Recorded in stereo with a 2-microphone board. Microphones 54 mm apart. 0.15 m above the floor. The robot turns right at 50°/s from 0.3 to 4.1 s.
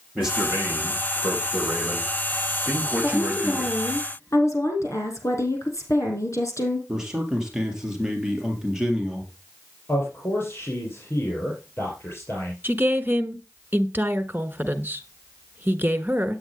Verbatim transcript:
Mister Vane, croaked the raven, think what Thank you are doing. I was wanting to ask whether you could spare me just to... Her circumstances may be uncongenial. Of course she's here, Doctor Stein. She gave him entire confidence. He gave her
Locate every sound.
0.1 s a man speaking: 170° right, 7 m; by 3.8 s 5° left, 7 m
3.0 s a woman speaking: 15° left, 4.5 m; by 6.8 s 70° left, 4.5 m
6.9 s a man speaking: 10° right (ahead or behind), 3.5 m
9.9 s a man speaking: 45° left (ahead or behind), 4.5 m
12.6 s a woman speaking: 40° right (ahead or behind), 1.4 m